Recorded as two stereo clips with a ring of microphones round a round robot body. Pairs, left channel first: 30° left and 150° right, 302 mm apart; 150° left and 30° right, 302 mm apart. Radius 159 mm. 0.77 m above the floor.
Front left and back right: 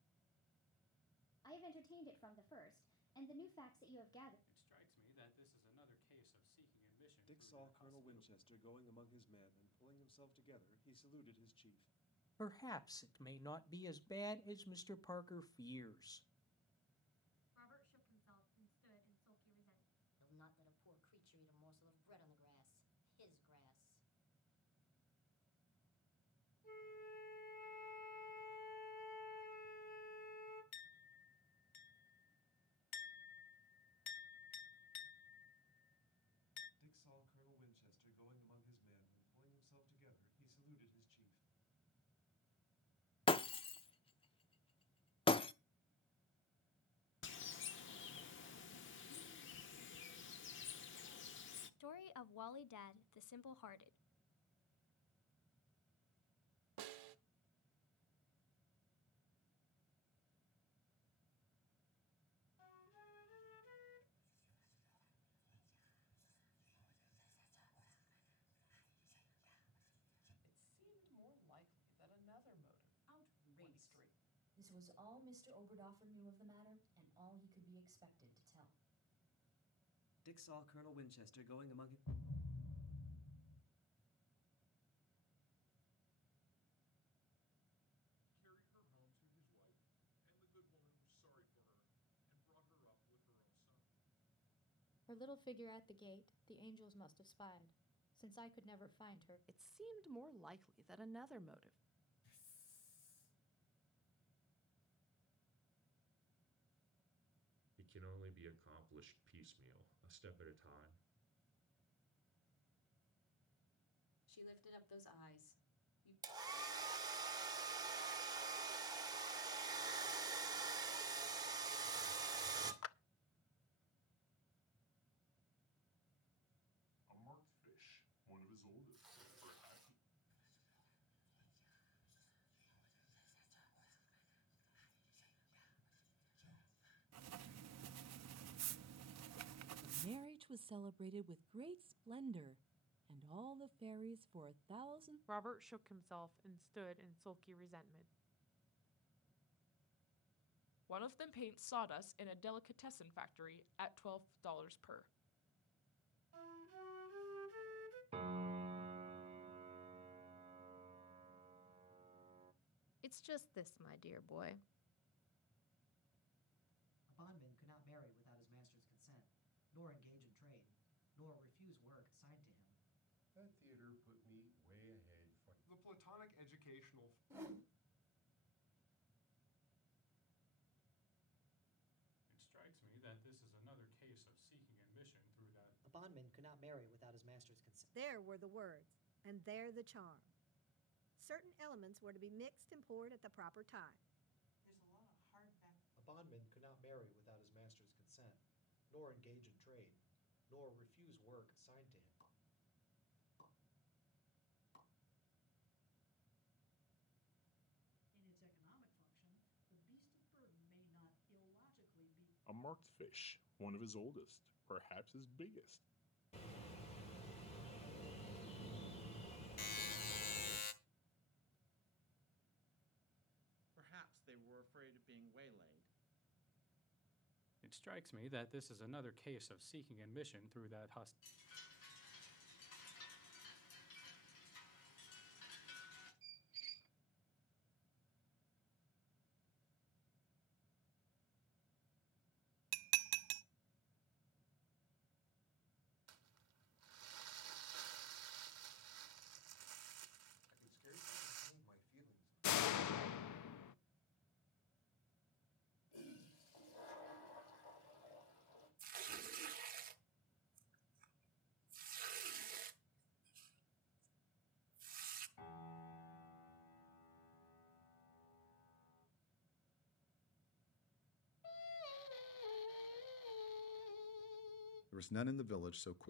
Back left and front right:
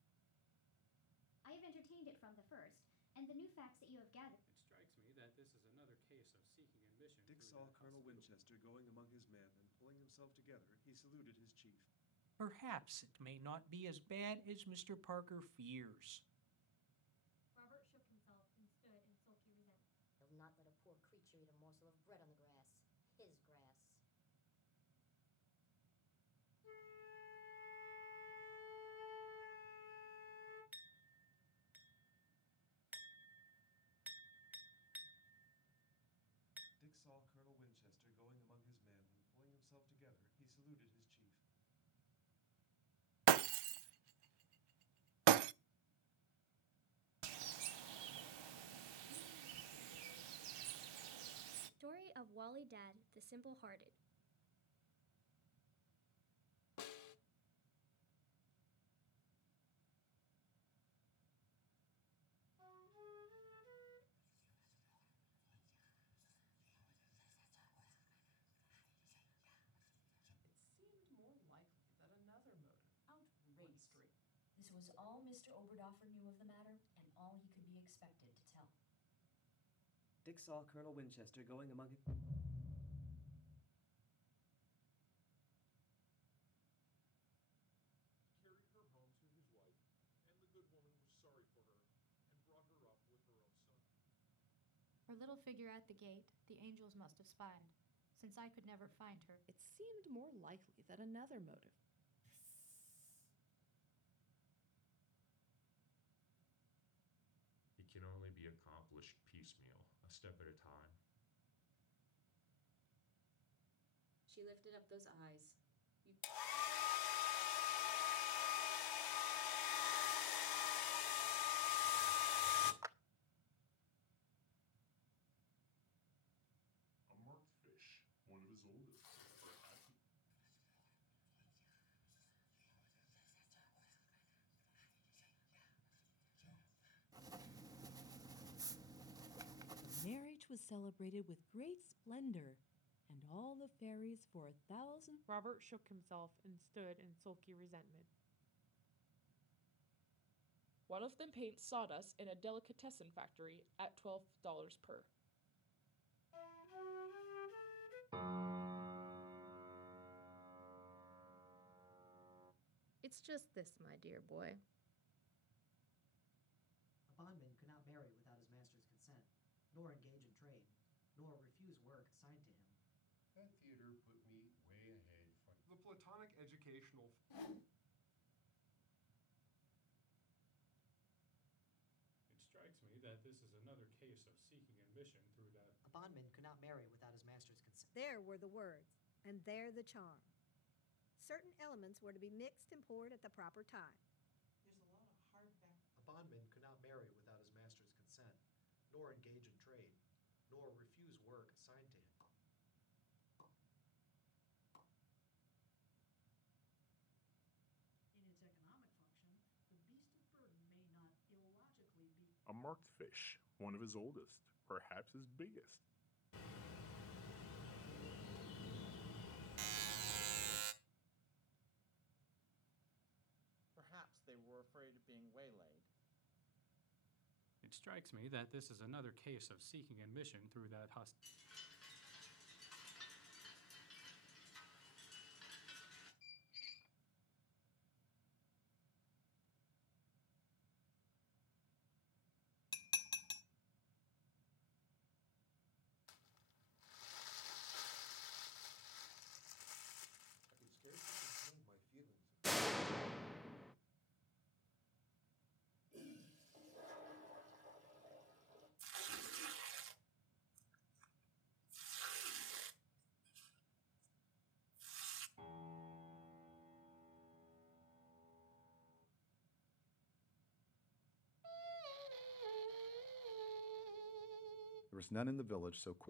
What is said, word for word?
I have entertained it from the first, and the new facts that you have gathered. It strikes me that this is another case of seeking admission. Dick saw Colonel Winchester going among his men, and pulling himself together, he saluted his chief. Perhaps it may not be as bad as Mister Parker fears. Robert shook himself and stood in sulky resentment. He'll not let a poor creature eat a morsel of bread on the grass. His grass. Dick saw Colonel Winchester going among his men, and pulling himself together, he saluted his chief. Story of Wally Dad, the Simple-Hearted. Another motive. Outrageous. This was all Mister Oberdoffer knew of the matter, and all he could be expected to tell. Dick saw Colonel Winchester going among his... Carried her home to his wife, and the good woman was sorry for her, and brought her up with her own son. Her little figure at the gate, the angels must have spied, since I could never find her. It seemed more likely that another motive. It can only be accomplished piecemeal, a step at a time. She lifted up those eyes. You... A marked fish, one of his oldest, perhaps. Marriage was celebrated with great splendor, and all the fairies for a thousand... Robert shook himself and stood in sulky resentment. One of them paints sawdust in a delicatessen factory at twelve dollars per. It's just this, my dear boy. A bondman could not marry without his master's consent, nor engage in trade, nor refuse work assigned to him. That theater put me way ahead. For the Platonic educational... It strikes me that this is another case of seeking admission through that... A bondman could not marry without his master's consent. There were the words, and there the charm. Certain elements were to be mixed and poured at the proper time. There's a lot of hard back... A bondman could not marry without his master's consent, nor engage in trade, nor refuse work assigned to him. In its economic function, the beast of burden may not illogically be... A marked fish, one of his oldest, perhaps his biggest. Perhaps they were afraid of being waylaid. It strikes me that this is another case of seeking admission through that hust... I could scarcely contain my feelings. There was none in the village so quick.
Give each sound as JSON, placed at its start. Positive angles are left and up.
{"t": 1.4, "sound": "a woman speaking", "azimuth_deg": 110, "distance_m": 1.9}
{"t": 4.5, "sound": "a man speaking", "azimuth_deg": 25, "distance_m": 2.5}
{"t": 7.3, "sound": "a man speaking", "azimuth_deg": 105, "distance_m": 1.8}
{"t": 12.4, "sound": "a man speaking", "azimuth_deg": -50, "distance_m": 1.0}
{"t": 17.6, "sound": "a woman speaking", "azimuth_deg": 80, "distance_m": 7.5}
{"t": 20.2, "sound": "a woman speaking", "azimuth_deg": 70, "distance_m": 3.5}
{"t": 26.6, "sound": "a flute", "azimuth_deg": 95, "distance_m": 5.5}
{"t": 30.7, "sound": "a clink", "azimuth_deg": 55, "distance_m": 1.6}
{"t": 36.8, "sound": "a man speaking", "azimuth_deg": 60, "distance_m": 4.5}
{"t": 43.3, "sound": "breaking glass", "azimuth_deg": -45, "distance_m": 0.6}
{"t": 47.2, "sound": "a bird", "azimuth_deg": -25, "distance_m": 1.0}
{"t": 51.8, "sound": "a woman speaking", "azimuth_deg": 25, "distance_m": 0.8}
{"t": 56.8, "sound": "a snare drum", "azimuth_deg": -175, "distance_m": 1.0}
{"t": 62.6, "sound": "a flute", "azimuth_deg": 45, "distance_m": 1.9}
{"t": 64.1, "sound": "whispering", "azimuth_deg": 115, "distance_m": 5.0}
{"t": 70.4, "sound": "a woman speaking", "azimuth_deg": 25, "distance_m": 4.0}
{"t": 73.1, "sound": "a woman speaking", "azimuth_deg": 70, "distance_m": 7.0}
{"t": 74.6, "sound": "a woman speaking", "azimuth_deg": 130, "distance_m": 5.0}
{"t": 80.2, "sound": "a man speaking", "azimuth_deg": 65, "distance_m": 2.0}
{"t": 82.1, "sound": "a thud", "azimuth_deg": 55, "distance_m": 1.9}
{"t": 88.3, "sound": "a man speaking", "azimuth_deg": 75, "distance_m": 10.0}
{"t": 95.1, "sound": "a woman speaking", "azimuth_deg": -45, "distance_m": 1.4}
{"t": 99.5, "sound": "a woman speaking", "azimuth_deg": -65, "distance_m": 0.8}
{"t": 102.2, "sound": "a hiss", "azimuth_deg": 40, "distance_m": 8.0}
{"t": 107.8, "sound": "a man speaking", "azimuth_deg": 155, "distance_m": 2.5}
{"t": 114.3, "sound": "a woman speaking", "azimuth_deg": 30, "distance_m": 3.5}
{"t": 116.2, "sound": "a hair dryer", "azimuth_deg": 130, "distance_m": 2.0}
{"t": 122.8, "sound": "a clap", "azimuth_deg": 45, "distance_m": 0.7}
{"t": 127.1, "sound": "a man speaking", "azimuth_deg": 35, "distance_m": 7.5}
{"t": 128.9, "sound": "tearing paper", "azimuth_deg": 120, "distance_m": 5.0}
{"t": 130.3, "sound": "whispering", "azimuth_deg": 85, "distance_m": 4.5}
{"t": 137.1, "sound": "writing", "azimuth_deg": -110, "distance_m": 0.6}
{"t": 139.8, "sound": "a woman speaking", "azimuth_deg": 170, "distance_m": 0.6}
{"t": 145.3, "sound": "a woman speaking", "azimuth_deg": -60, "distance_m": 0.6}
{"t": 150.9, "sound": "a woman speaking", "azimuth_deg": 40, "distance_m": 0.7}
{"t": 156.3, "sound": "a flute", "azimuth_deg": 160, "distance_m": 1.7}
{"t": 158.1, "sound": "a piano", "azimuth_deg": -95, "distance_m": 0.5}
{"t": 163.0, "sound": "a woman speaking", "azimuth_deg": 20, "distance_m": 0.5}
{"t": 167.1, "sound": "a man speaking", "azimuth_deg": 70, "distance_m": 6.5}
{"t": 173.3, "sound": "a man speaking", "azimuth_deg": 125, "distance_m": 5.5}
{"t": 175.7, "sound": "a man speaking", "azimuth_deg": 0, "distance_m": 2.5}
{"t": 177.3, "sound": "a whoosh", "azimuth_deg": 125, "distance_m": 3.5}
{"t": 182.3, "sound": "a man speaking", "azimuth_deg": 35, "distance_m": 4.0}
{"t": 185.8, "sound": "a man speaking", "azimuth_deg": 140, "distance_m": 2.0}
{"t": 187.9, "sound": "a woman speaking", "azimuth_deg": -175, "distance_m": 0.5}
{"t": 194.6, "sound": "a woman speaking", "azimuth_deg": 40, "distance_m": 7.0}
{"t": 196.0, "sound": "a man speaking", "azimuth_deg": 100, "distance_m": 3.5}
{"t": 202.2, "sound": "a pop", "azimuth_deg": 90, "distance_m": 4.5}
{"t": 208.1, "sound": "a man speaking", "azimuth_deg": 90, "distance_m": 6.0}
{"t": 212.5, "sound": "a man speaking", "azimuth_deg": 75, "distance_m": 0.6}
{"t": 216.3, "sound": "a bird", "azimuth_deg": 100, "distance_m": 3.5}
{"t": 219.6, "sound": "a buzzer", "azimuth_deg": -35, "distance_m": 1.3}
{"t": 223.8, "sound": "a woman speaking", "azimuth_deg": -105, "distance_m": 1.5}
{"t": 227.6, "sound": "a man speaking", "azimuth_deg": -60, "distance_m": 0.7}
{"t": 231.2, "sound": "a chime", "azimuth_deg": 60, "distance_m": 7.0}
{"t": 236.2, "sound": "a squeak", "azimuth_deg": 160, "distance_m": 1.1}
{"t": 242.7, "sound": "dishes clattering", "azimuth_deg": -135, "distance_m": 0.7}
{"t": 246.1, "sound": "crumpling", "azimuth_deg": 165, "distance_m": 1.3}
{"t": 250.5, "sound": "a man speaking", "azimuth_deg": 40, "distance_m": 4.0}
{"t": 252.4, "sound": "a door slam", "azimuth_deg": 60, "distance_m": 0.6}
{"t": 255.9, "sound": "a toilet flushing", "azimuth_deg": 40, "distance_m": 7.0}
{"t": 258.8, "sound": "tearing paper", "azimuth_deg": -85, "distance_m": 0.9}
{"t": 265.4, "sound": "a piano", "azimuth_deg": 40, "distance_m": 3.5}
{"t": 271.4, "sound": "singing", "azimuth_deg": 0, "distance_m": 1.7}
{"t": 274.9, "sound": "a man speaking", "azimuth_deg": 65, "distance_m": 0.6}